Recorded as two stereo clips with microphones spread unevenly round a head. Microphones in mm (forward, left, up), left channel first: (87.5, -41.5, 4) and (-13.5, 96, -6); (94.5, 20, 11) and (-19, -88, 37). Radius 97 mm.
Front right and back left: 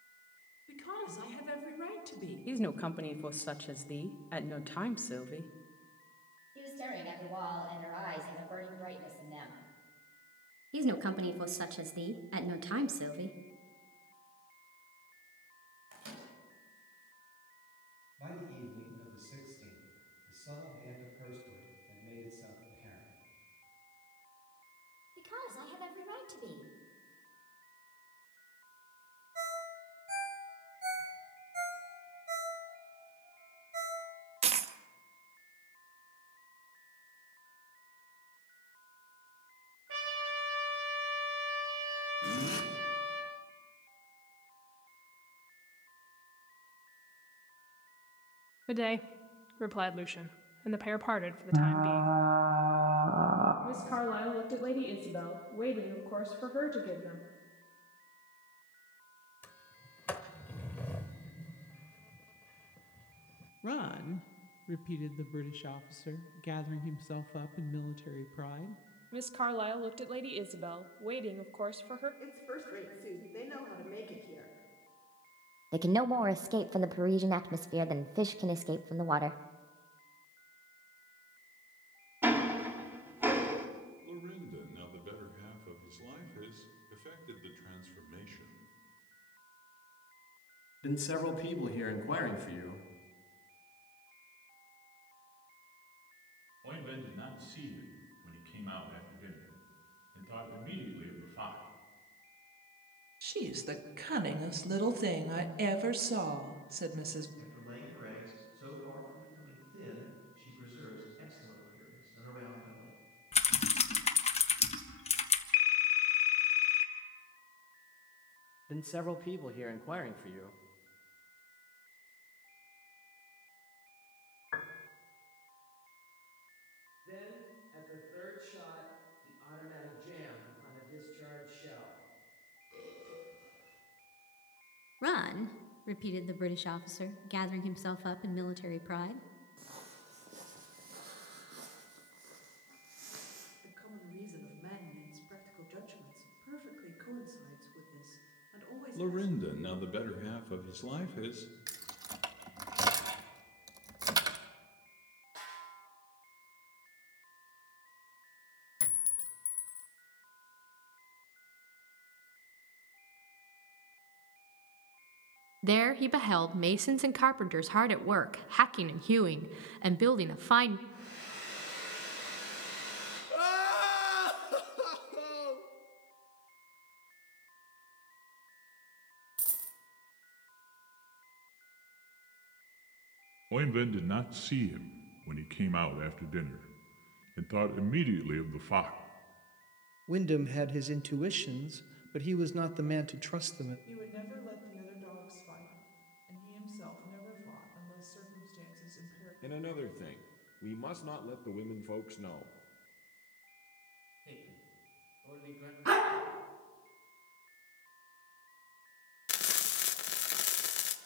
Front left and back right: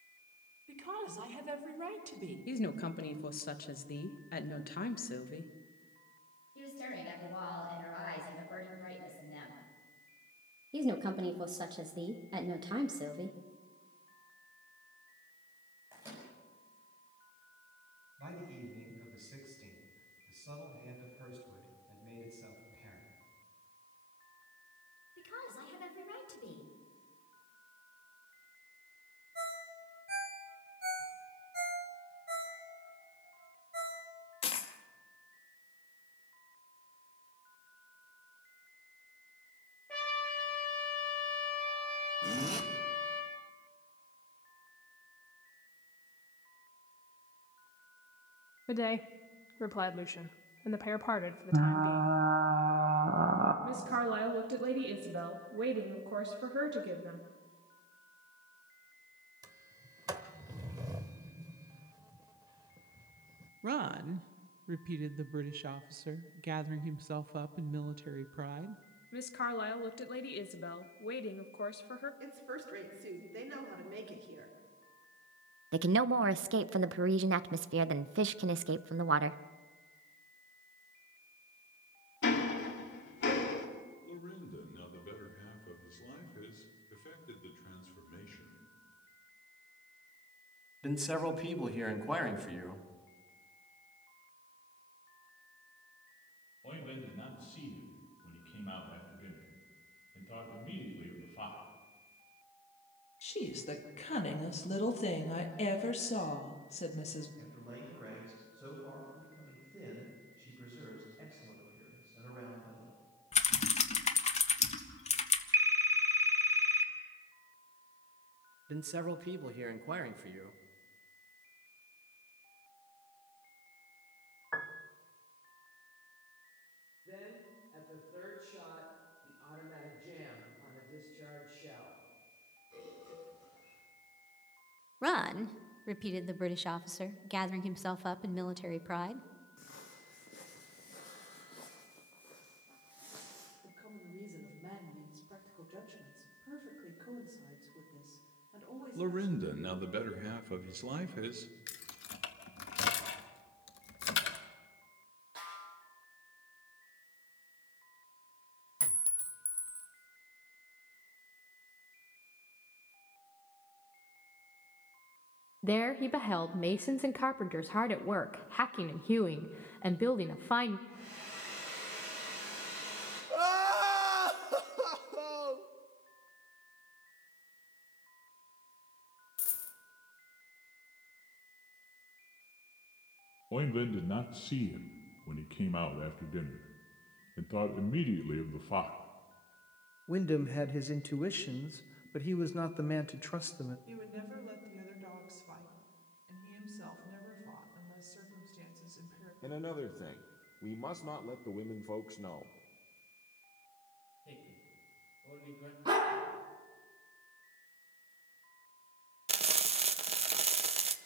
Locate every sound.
0.7 s a woman speaking: 95° right, 3 m
2.5 s a woman speaking: 25° left, 1.5 m
6.5 s a woman speaking: 70° left, 5 m
10.7 s a woman speaking: 155° left, 1.4 m
15.9 s a microwave: 145° left, 5.5 m
18.2 s a man speaking: 175° right, 9 m
25.2 s a woman speaking: 60° left, 4 m
29.4 s a ringtone: straight behind, 4.5 m
34.4 s a dropped coin: 100° left, 0.6 m
39.9 s a trumpet: 130° left, 5 m
42.2 s a zipper: 70° right, 2.5 m
48.7 s a woman speaking: 45° left, 0.6 m
51.5 s frying: 175° left, 1.2 m
53.6 s a woman speaking: 130° right, 1.8 m
59.4 s a sliding door: 120° right, 1.0 m
63.6 s a woman speaking: 105° right, 0.6 m
69.1 s a woman speaking: 70° left, 1.2 m
72.2 s a woman speaking: 130° right, 3 m
75.7 s a woman speaking: 160° right, 0.6 m
82.2 s ticking: 50° left, 2.5 m
84.0 s a man speaking: 85° left, 3.5 m
90.8 s a man speaking: 45° right, 2.5 m
96.6 s a man speaking: 105° left, 7 m
103.2 s a woman speaking: 95° left, 2 m
107.4 s a man speaking: 145° left, 7 m
113.3 s typing on a keyboard: straight ahead, 1.4 m
115.5 s a phone ringing: 70° right, 2.5 m
118.7 s a man speaking: 140° right, 1.2 m
124.5 s a piano: 40° right, 1.3 m
127.0 s a woman speaking: 160° left, 5.5 m
132.7 s a bird: 155° left, 9.5 m
135.0 s a woman speaking: 45° right, 1.1 m
139.6 s footsteps: 65° left, 4 m; by 143.5 s 155° left, 4.5 m
143.6 s a woman speaking: 160° left, 3.5 m
148.9 s a man speaking: 110° right, 1.4 m
151.7 s keys jangling: 55° left, 1.1 m
155.3 s a snare drum: straight behind, 7.5 m
158.8 s a clink: 40° right, 1.6 m
165.6 s a woman speaking: 125° left, 0.6 m
170.9 s a hair dryer: 165° left, 9.5 m
173.3 s crying: 75° right, 1.0 m
179.4 s a dropped coin: 60° left, 1.6 m
183.5 s a man speaking: 105° left, 0.7 m
190.1 s a man speaking: 105° left, 0.8 m
193.9 s a woman speaking: 125° right, 4 m
199.4 s a man speaking: 25° right, 0.9 m
204.2 s a man speaking: 100° left, 7.5 m
205.8 s a dog barking: 155° left, 5 m
209.3 s frying: 85° right, 0.9 m